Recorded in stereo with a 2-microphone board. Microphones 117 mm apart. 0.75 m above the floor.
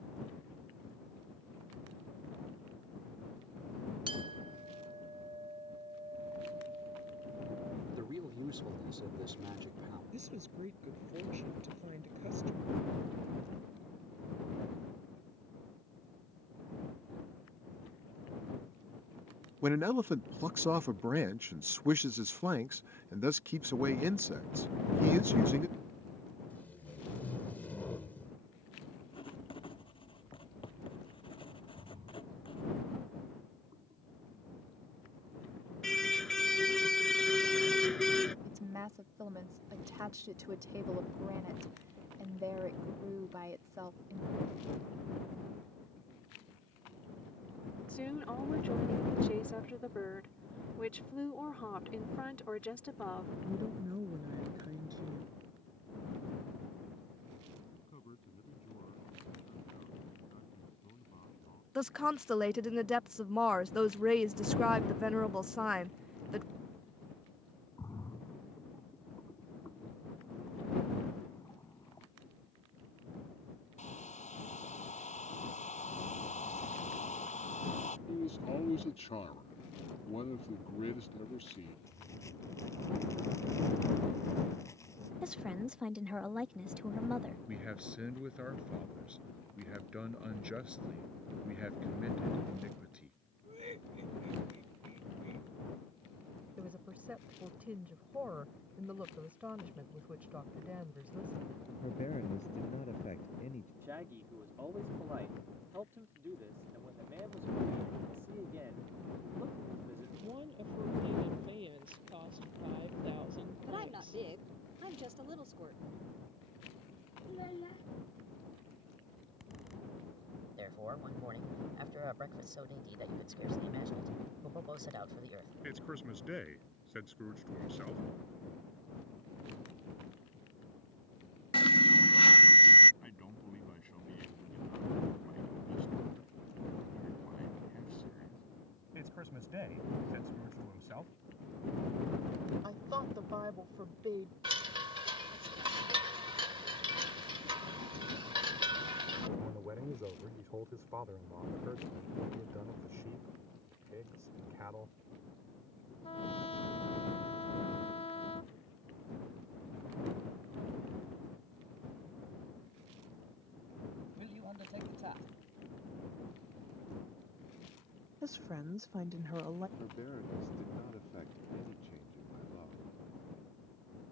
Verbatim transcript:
The real usefulness of this magic power. This was great good fortune to find a customer. When an elephant plucks off a branch and swishes his flanks and thus keeps away insects, he is using it. Its massive filaments attached it to a table of granite, and there it grew by itself in Soon all were joining the chase after the bird, which flew or hopped in front or just above. You don't know when I am kind to you. Thus constellated in the depths of Mars, those rays describe the venerable sign that He was always a charmer, one of the greatest ever seen. His friends find in her a likeness to her mother. We have sinned with our fathers. We have done unjustly. We have committed iniquity. There was a perceptible tinge of horror in the look of astonishment with which Doctor Danvers listened. Her barrenness did not affect any. Shaggy, who was always polite, helped him to do this, and when the man was free to see again, he looked at his visit. One of her painted fans cost five thousand pounds. But I'm not big. I'm just a little squirt. La la. Therefore, one morning, after a breakfast so dainty that you could scarcely imagine it, Popopo set out for the earth. It's Christmas Day, said Scrooge to himself. I don't believe I shall be able to get out of my this quarter, he replied, half serious. It's Christmas Day, said Scrooge to himself. I thought the Bible forbade... When the wedding was over, he told his father-in-law, the herdsman, what he had done with the sheep, pigs, and cattle. Will you undertake the task? His friends find in her a light. Her barrenness did not affect any change in my love.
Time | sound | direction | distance
4.1 | a clink | 40° right (ahead or behind) | ?
7.8 | a man speaking | 40° right (ahead or behind) | ?
10.1 | a woman speaking | 75° right (ahead or behind) | ?
19.6 | a man speaking | 20° right (ahead or behind) | ?
26.5 | tape being pulled | 15° left (ahead or behind) | ?
29.1 | writing | 45° left (ahead or behind) | ?
31.7 | a splash | 50° right (ahead or behind) | ?
35.8 | a car horn | 5° left (ahead or behind) | ?
38.5 | a woman speaking | 25° right (ahead or behind) | ?
47.9 | a woman speaking | 15° left (ahead or behind) | ?
53.4 | a woman speaking | 30° right (ahead or behind) | ?
57.7 | a man speaking | 65° left (ahead or behind) | ?
61.8 | a woman speaking | 5° right (ahead or behind) | ?
67.8 | a splash | 30° left (ahead or behind) | ?
73.8 | a hair dryer | 85° left | ?
78.1 | a man speaking | 60° left (ahead or behind) | ?
81.9 | a crack | 25° left (ahead or behind) | ?
85.2 | a woman speaking | 10° right (ahead or behind) | ?
87.5 | a man speaking | 10° right (ahead or behind) | ?
93.4 | laughter | 70° right (ahead or behind) | ?
96.6 | a woman speaking | 10° right (ahead or behind) | ?
101.8 | a man speaking | 85° left | ?
103.8 | a man speaking | 20° right (ahead or behind) | ?
110.2 | a woman speaking | 45° right (ahead or behind) | ?
113.7 | a woman speaking | 50° right (ahead or behind) | ?
117.3 | a child speaking | 50° left (ahead or behind) | ?
119.2 | a zipper | centre (ahead or behind) | ?
120.6 | a man speaking | 35° right (ahead or behind) | ?
125.6 | a man speaking | centre (ahead or behind) | ?
131.5 | an alarm | 50° left (ahead or behind) | ?
133.0 | a man speaking | 10° left (ahead or behind) | ?
138.9 | a man speaking | 25° right (ahead or behind) | ?
142.6 | a woman speaking | 35° right (ahead or behind) | ?
144.4 | a chime | 45° right (ahead or behind) | ?
149.4 | a man speaking | 25° right (ahead or behind) | ?
156.0 | a trumpet | 55° left (ahead or behind) | ?
164.2 | a man speaking | 65° right (ahead or behind) | ?
168.2 | a woman speaking | 25° right (ahead or behind) | ?
169.8 | a man speaking | 60° left (ahead or behind) | ?